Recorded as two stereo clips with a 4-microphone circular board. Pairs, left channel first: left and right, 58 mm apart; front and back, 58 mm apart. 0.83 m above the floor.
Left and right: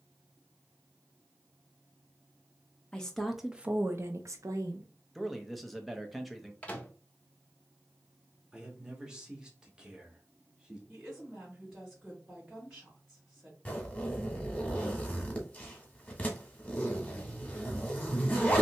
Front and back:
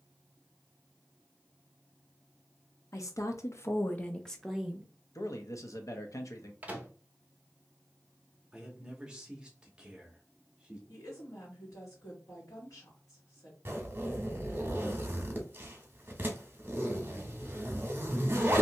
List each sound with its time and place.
2.9 s a woman speaking: 15° left, 0.9 m; by 4.9 s 100° right, 0.9 m
5.2 s a man speaking: straight ahead, 0.7 m
6.6 s a microwave: 135° left, 0.7 m
8.5 s a man speaking: 135° right, 0.9 m
10.9 s a woman speaking: 10° right, 1.9 m
13.7 s a zipper: 150° left, 1.1 m